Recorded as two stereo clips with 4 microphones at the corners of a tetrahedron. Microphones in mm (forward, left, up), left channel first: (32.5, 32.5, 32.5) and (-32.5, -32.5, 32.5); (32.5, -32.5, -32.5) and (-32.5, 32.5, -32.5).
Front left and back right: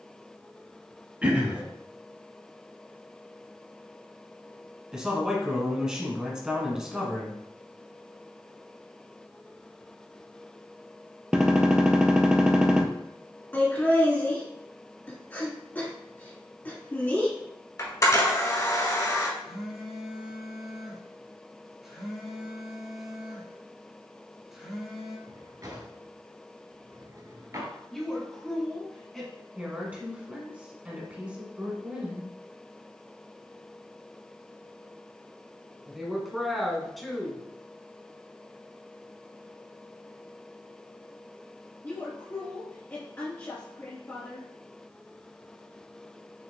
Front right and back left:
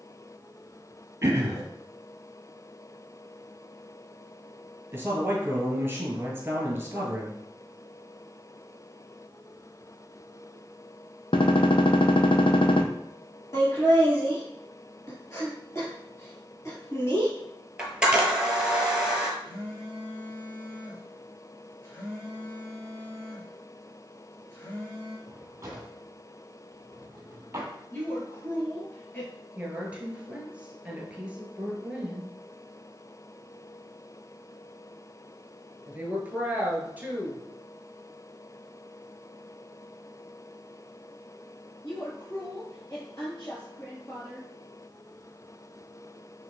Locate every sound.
1.2 s throat clearing: 170° left, 1.2 m
4.9 s a man speaking: 150° left, 1.2 m
11.3 s a gunshot: 55° right, 0.6 m
13.5 s laughter: 10° right, 2.0 m
17.8 s a camera shutter: 60° left, 1.3 m
19.4 s a phone buzzing: 60° right, 1.8 m
25.3 s a drawer: 170° right, 1.1 m
27.9 s a woman speaking: 30° right, 1.4 m
29.6 s a woman speaking: straight behind, 1.2 m
35.9 s a woman speaking: 135° left, 1.1 m
41.8 s a woman speaking: 10° right, 1.5 m